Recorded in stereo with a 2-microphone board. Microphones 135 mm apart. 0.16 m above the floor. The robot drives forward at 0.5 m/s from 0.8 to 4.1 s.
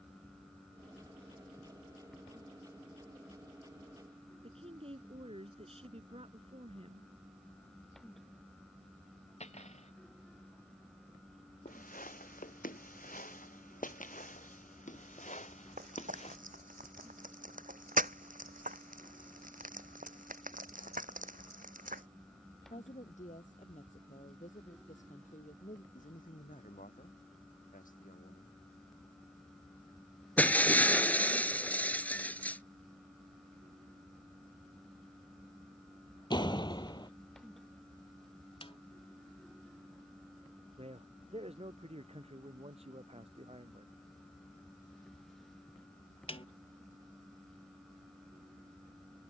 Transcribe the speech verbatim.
The king gave orders that she be brought before him. President Diaz of Mexico visited this country with millions. Is anything the matter, Martha? Asked the young woman. There, there is no prettier country when once you are past the island.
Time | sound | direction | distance
4.4 | a woman speaking | 50° right (ahead or behind) | ?
9.4 | cutlery clinking | 55° left (ahead or behind) | ?
11.7 | footsteps | 85° left | ?
15.8 | frying | 85° right | ?
22.7 | a woman speaking | 65° left (ahead or behind) | ?
25.9 | a man speaking | 75° left (ahead or behind) | ?
30.4 | breaking glass | 10° left (ahead or behind) | ?
36.3 | a door slam | 35° left (ahead or behind) | ?
38.6 | a snare drum | 40° left (ahead or behind) | ?
40.8 | a man speaking | 50° right (ahead or behind) | ?
46.3 | a snare drum | 45° left (ahead or behind) | ?